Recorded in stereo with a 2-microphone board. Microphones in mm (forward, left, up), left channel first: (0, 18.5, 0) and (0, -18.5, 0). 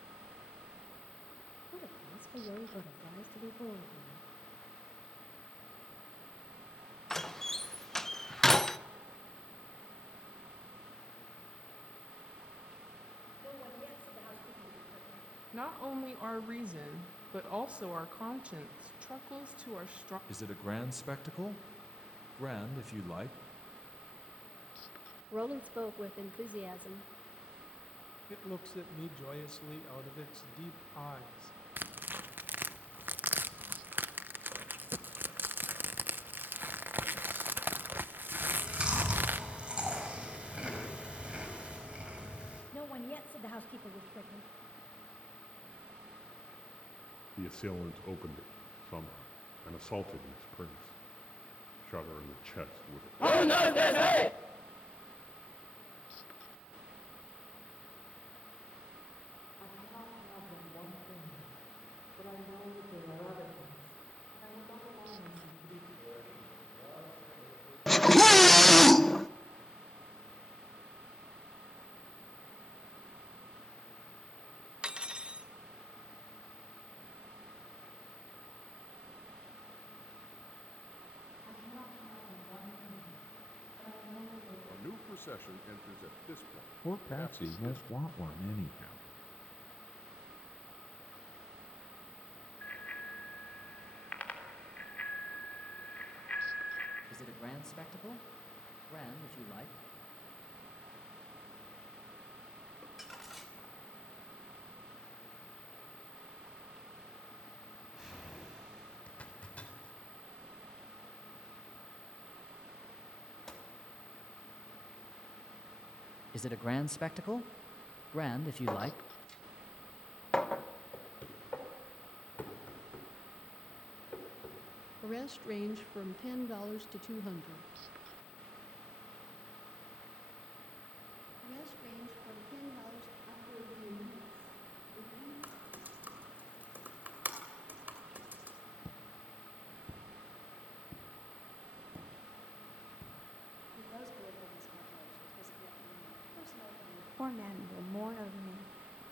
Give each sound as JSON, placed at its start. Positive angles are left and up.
{"t": 1.7, "sound": "a woman speaking", "side_deg": 70, "distance_m": 1.7}
{"t": 7.1, "sound": "a door slam", "side_deg": 10, "distance_m": 0.6}
{"t": 13.4, "sound": "a woman speaking", "side_deg": -55, "distance_m": 6.0}
{"t": 15.5, "sound": "a woman speaking", "side_deg": -35, "distance_m": 1.2}
{"t": 20.3, "sound": "a man speaking", "side_deg": -5, "distance_m": 1.1}
{"t": 25.3, "sound": "a woman speaking", "side_deg": -40, "distance_m": 0.9}
{"t": 28.3, "sound": "a man speaking", "side_deg": 25, "distance_m": 1.1}
{"t": 31.8, "sound": "tearing paper", "side_deg": -65, "distance_m": 0.7}
{"t": 38.4, "sound": "chewing", "side_deg": -30, "distance_m": 5.5}
{"t": 42.7, "sound": "a woman speaking", "side_deg": 55, "distance_m": 1.5}
{"t": 47.4, "sound": "a man speaking", "side_deg": 20, "distance_m": 0.8}
{"t": 53.2, "sound": "a shout", "side_deg": 40, "distance_m": 0.7}
{"t": 59.6, "sound": "a woman speaking", "side_deg": 85, "distance_m": 5.0}
{"t": 66.0, "sound": "a man speaking", "side_deg": -80, "distance_m": 7.5}
{"t": 67.9, "sound": "a scream", "side_deg": 5, "distance_m": 0.6}
{"t": 74.8, "sound": "cutlery clinking", "side_deg": -25, "distance_m": 0.6}
{"t": 81.5, "sound": "a woman speaking", "side_deg": -35, "distance_m": 9.5}
{"t": 84.7, "sound": "a man speaking", "side_deg": 80, "distance_m": 1.0}
{"t": 86.8, "sound": "a man speaking", "side_deg": 65, "distance_m": 0.7}
{"t": 92.6, "sound": "a bicycle bell", "side_deg": 40, "distance_m": 3.0}
{"t": 97.1, "sound": "a man speaking", "side_deg": 20, "distance_m": 2.0}
{"t": 102.8, "sound": "crumpling", "side_deg": -5, "distance_m": 3.0}
{"t": 107.7, "sound": "a whoosh", "side_deg": -15, "distance_m": 8.5}
{"t": 109.1, "sound": "a zipper", "side_deg": 35, "distance_m": 3.5}
{"t": 113.5, "sound": "a gunshot", "side_deg": 10, "distance_m": 3.0}
{"t": 116.3, "sound": "a man speaking", "side_deg": 15, "distance_m": 0.7}
{"t": 118.7, "sound": "a clink", "side_deg": 20, "distance_m": 1.0}
{"t": 120.9, "sound": "knocking", "side_deg": 50, "distance_m": 4.0}
{"t": 125.0, "sound": "a woman speaking", "side_deg": 5, "distance_m": 0.6}
{"t": 131.4, "sound": "a woman speaking", "side_deg": -5, "distance_m": 2.5}
{"t": 133.2, "sound": "a woman speaking", "side_deg": -80, "distance_m": 5.0}
{"t": 135.4, "sound": "typing on a keyboard", "side_deg": -55, "distance_m": 2.5}
{"t": 138.8, "sound": "footsteps", "side_deg": -25, "distance_m": 2.0}
{"t": 143.8, "sound": "a woman speaking", "side_deg": 10, "distance_m": 3.5}
{"t": 147.2, "sound": "a woman speaking", "side_deg": -55, "distance_m": 1.1}